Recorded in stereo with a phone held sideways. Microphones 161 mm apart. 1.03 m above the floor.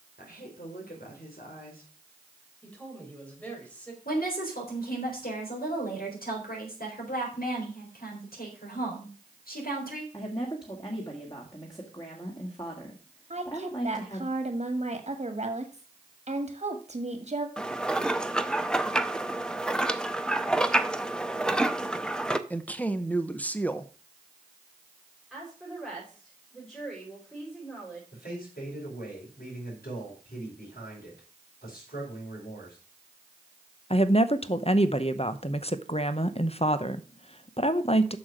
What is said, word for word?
I hate the look about his eyes. He told me he was very sick. When Missus Fulton came upstairs a little later to tell Grace that her black mammy had come to take her home, she found three... I have never told anybody about them except Grandma and Father. I but kept I that have... card among my other relics and hope to meet Joe... And Cain knew Lucille. As for the rest, the jury will please acknowledge... The face faded away, leaving a dull pity behind it. A struggling remorse. I have never told anybody about them except Grandma and Father, but I would like to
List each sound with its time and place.
0.2 s a woman speaking: 80° left, 3.5 m
2.6 s a man speaking: 10° left (ahead or behind), 4 m
4.0 s a woman speaking: 85° left, 4 m
10.1 s a woman speaking: 30° left (ahead or behind), 1.9 m
13.3 s a woman speaking: 50° right (ahead or behind), 1.5 m
17.6 s dishes clattering: 5° left (ahead or behind), 0.6 m
22.5 s a woman speaking: 10° left (ahead or behind), 0.9 m
25.3 s a woman speaking: centre (ahead or behind), 5 m
28.1 s a man speaking: 80° left, 5 m
33.9 s a woman speaking: 45° left (ahead or behind), 0.7 m